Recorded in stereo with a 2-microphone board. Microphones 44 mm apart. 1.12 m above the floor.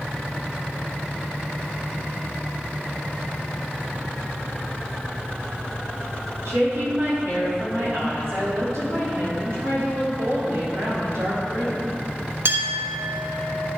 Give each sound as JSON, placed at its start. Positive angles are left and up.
{"t": 6.5, "sound": "a woman speaking", "side_deg": -85, "distance_m": 3.0}
{"t": 12.4, "sound": "a clink", "side_deg": -55, "distance_m": 0.9}